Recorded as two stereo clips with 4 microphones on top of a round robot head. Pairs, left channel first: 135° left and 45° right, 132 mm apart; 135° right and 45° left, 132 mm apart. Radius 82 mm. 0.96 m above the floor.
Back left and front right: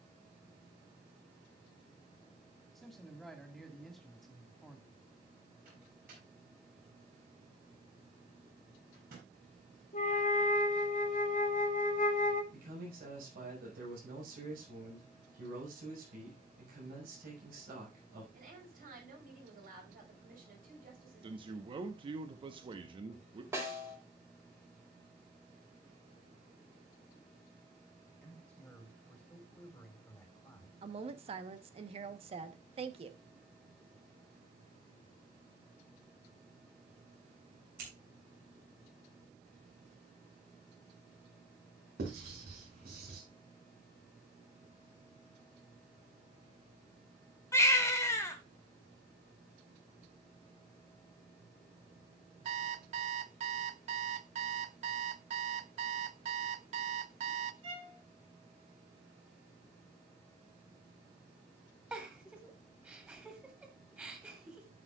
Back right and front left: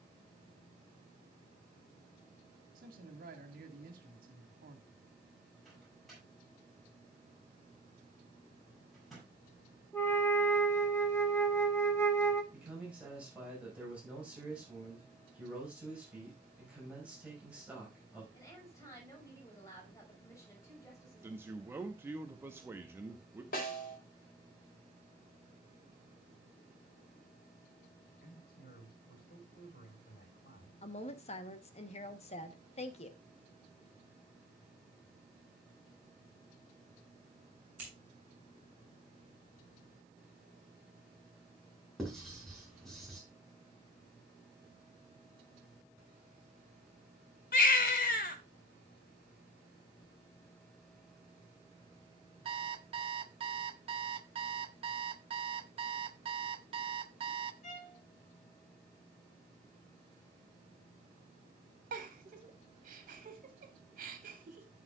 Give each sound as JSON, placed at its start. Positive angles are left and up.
{"t": 2.8, "sound": "a man speaking", "azimuth_deg": 45, "distance_m": 2.0}
{"t": 5.7, "sound": "a microwave", "azimuth_deg": -45, "distance_m": 7.0}
{"t": 9.9, "sound": "a flute", "azimuth_deg": 155, "distance_m": 2.5}
{"t": 12.5, "sound": "a man speaking", "azimuth_deg": -35, "distance_m": 6.0}
{"t": 18.3, "sound": "a woman speaking", "azimuth_deg": -65, "distance_m": 5.5}
{"t": 21.2, "sound": "a man speaking", "azimuth_deg": -20, "distance_m": 1.0}
{"t": 23.5, "sound": "a snare drum", "azimuth_deg": -115, "distance_m": 4.0}
{"t": 28.2, "sound": "a man speaking", "azimuth_deg": -145, "distance_m": 5.0}
{"t": 30.8, "sound": "a woman speaking", "azimuth_deg": -90, "distance_m": 1.2}
{"t": 37.8, "sound": "scissors", "azimuth_deg": -35, "distance_m": 7.5}
{"t": 42.0, "sound": "writing", "azimuth_deg": -45, "distance_m": 5.0}
{"t": 47.5, "sound": "a baby crying", "azimuth_deg": -155, "distance_m": 1.0}
{"t": 52.5, "sound": "an alarm clock", "azimuth_deg": -5, "distance_m": 0.5}
{"t": 57.6, "sound": "a violin", "azimuth_deg": -95, "distance_m": 3.5}
{"t": 61.9, "sound": "a giggle", "azimuth_deg": 35, "distance_m": 2.5}